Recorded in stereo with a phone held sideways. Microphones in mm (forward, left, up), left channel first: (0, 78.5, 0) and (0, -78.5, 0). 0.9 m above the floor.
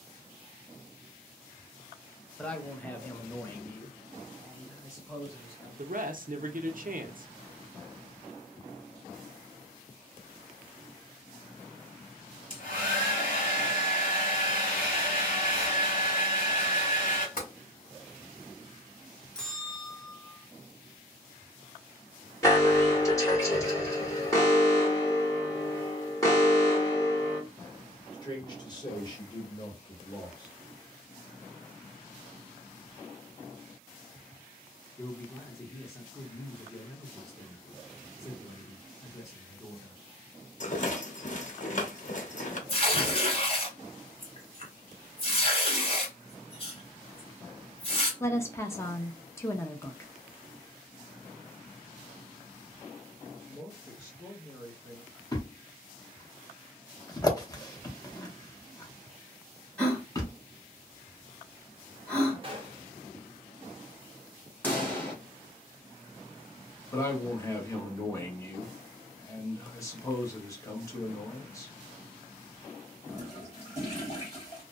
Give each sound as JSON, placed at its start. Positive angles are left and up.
{"t": 2.4, "sound": "a man speaking", "side_deg": 5, "distance_m": 0.8}
{"t": 5.8, "sound": "a man speaking", "side_deg": -60, "distance_m": 0.6}
{"t": 12.5, "sound": "a hair dryer", "side_deg": 55, "distance_m": 1.8}
{"t": 17.4, "sound": "tapping", "side_deg": 65, "distance_m": 1.4}
{"t": 19.4, "sound": "a bell", "side_deg": 5, "distance_m": 0.5}
{"t": 22.4, "sound": "an alarm", "side_deg": 20, "distance_m": 1.3}
{"t": 28.1, "sound": "a man speaking", "side_deg": 25, "distance_m": 1.0}
{"t": 35.0, "sound": "a man speaking", "side_deg": 15, "distance_m": 1.0}
{"t": 40.6, "sound": "a rattle", "side_deg": 50, "distance_m": 0.8}
{"t": 42.7, "sound": "tearing paper", "side_deg": 35, "distance_m": 1.7}
{"t": 48.2, "sound": "a woman speaking", "side_deg": 15, "distance_m": 0.6}
{"t": 53.5, "sound": "a man speaking", "side_deg": 10, "distance_m": 1.8}
{"t": 55.3, "sound": "a thud", "side_deg": 25, "distance_m": 0.8}
{"t": 59.8, "sound": "a gasp", "side_deg": 5, "distance_m": 1.2}
{"t": 62.4, "sound": "a gunshot", "side_deg": -35, "distance_m": 0.6}
{"t": 64.6, "sound": "a pop", "side_deg": 10, "distance_m": 1.0}
{"t": 66.9, "sound": "a man speaking", "side_deg": 20, "distance_m": 1.0}
{"t": 73.1, "sound": "a toilet flushing", "side_deg": 45, "distance_m": 1.5}